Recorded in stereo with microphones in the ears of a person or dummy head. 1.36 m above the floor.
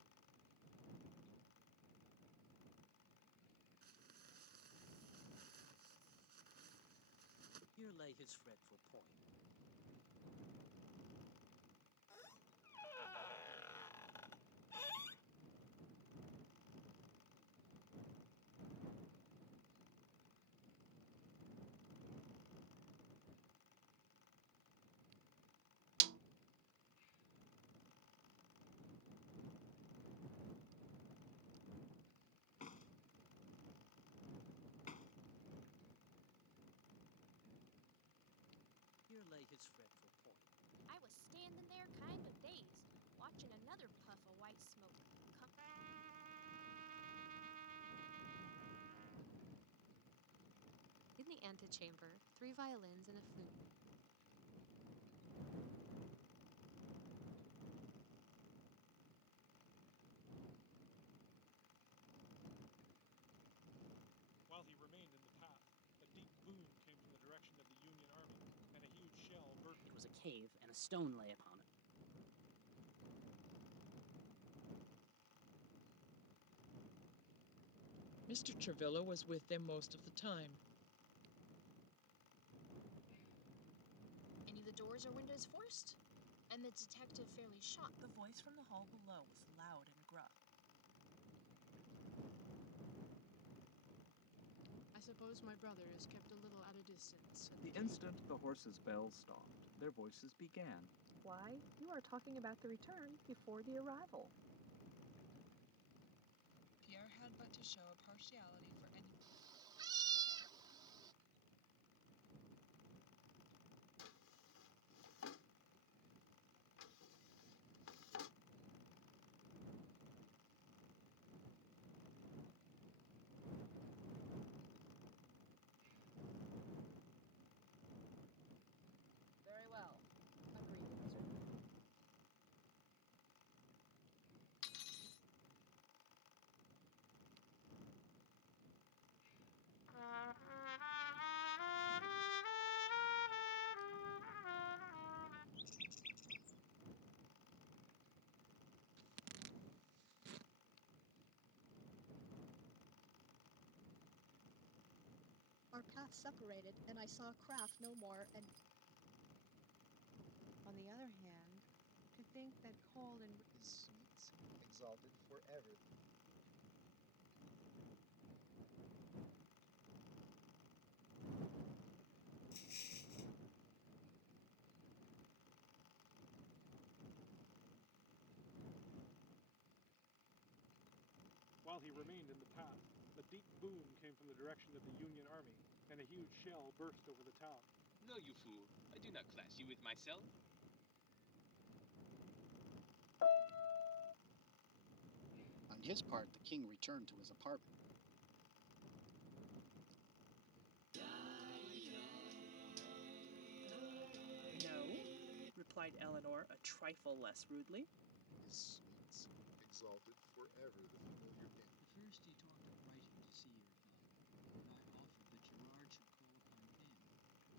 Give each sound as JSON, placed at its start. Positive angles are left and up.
{"t": 3.8, "sound": "crumpling", "side_deg": -50}
{"t": 7.8, "sound": "a man speaking", "side_deg": 70}
{"t": 12.1, "sound": "a squeak", "side_deg": 10}
{"t": 26.0, "sound": "a snare drum", "side_deg": -60}
{"t": 32.6, "sound": "a door slam", "side_deg": 40}
{"t": 39.1, "sound": "a man speaking", "side_deg": 70}
{"t": 40.9, "sound": "a woman speaking", "side_deg": -75}
{"t": 45.6, "sound": "a trumpet", "side_deg": -40}
{"t": 51.2, "sound": "a woman speaking", "side_deg": -70}
{"t": 64.5, "sound": "a man speaking", "side_deg": 35}
{"t": 69.9, "sound": "a man speaking", "side_deg": -55}
{"t": 78.3, "sound": "a woman speaking", "side_deg": 40}
{"t": 84.5, "sound": "a woman speaking", "side_deg": 75}
{"t": 88.0, "sound": "a woman speaking", "side_deg": -70}
{"t": 94.9, "sound": "a woman speaking", "side_deg": 75}
{"t": 97.6, "sound": "a man speaking", "side_deg": 75}
{"t": 101.2, "sound": "a woman speaking", "side_deg": -20}
{"t": 106.8, "sound": "a woman speaking", "side_deg": 55}
{"t": 109.2, "sound": "a cat meowing", "side_deg": -25}
{"t": 114.0, "sound": "a drawer", "side_deg": 70}
{"t": 129.4, "sound": "a woman speaking", "side_deg": -25}
{"t": 134.6, "sound": "cutlery clinking", "side_deg": 55}
{"t": 139.9, "sound": "a trumpet", "side_deg": 70}
{"t": 145.6, "sound": "a bird", "side_deg": 45}
{"t": 149.0, "sound": "a zipper", "side_deg": -60}
{"t": 155.7, "sound": "a woman speaking", "side_deg": -20}
{"t": 157.5, "sound": "keys jangling", "side_deg": -45}
{"t": 160.7, "sound": "a woman speaking", "side_deg": -15}
{"t": 163.5, "sound": "a man speaking", "side_deg": -20}
{"t": 172.5, "sound": "an explosion", "side_deg": 50}
{"t": 181.6, "sound": "a man speaking", "side_deg": 10}
{"t": 188.0, "sound": "a man speaking", "side_deg": 0}
{"t": 193.2, "sound": "a piano", "side_deg": 75}
{"t": 195.7, "sound": "a man speaking", "side_deg": -35}
{"t": 200.9, "sound": "singing", "side_deg": -45}
{"t": 204.5, "sound": "a woman speaking", "side_deg": -50}
{"t": 208.4, "sound": "a man speaking", "side_deg": 80}
{"t": 211.8, "sound": "a man speaking", "side_deg": 60}